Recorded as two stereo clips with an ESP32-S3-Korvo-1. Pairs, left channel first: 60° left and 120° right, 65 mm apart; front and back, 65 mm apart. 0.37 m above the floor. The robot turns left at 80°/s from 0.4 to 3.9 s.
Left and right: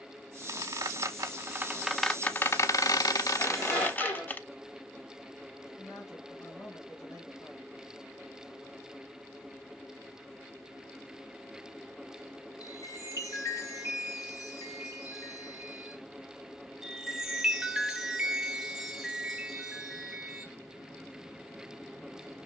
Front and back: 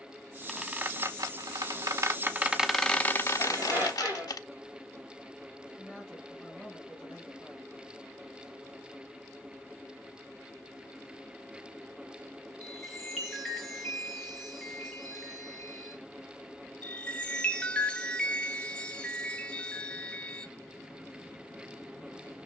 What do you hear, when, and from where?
0.5 s a squeak: 90° right, 0.6 m; by 4.4 s 5° right, 0.6 m
3.4 s a squeak: 160° left, 3 m; by 4.3 s 115° left, 3 m
5.8 s a man speaking: 85° left, 3 m
12.6 s a chime: 90° left, 3 m
16.8 s a chime: 50° right, 0.8 m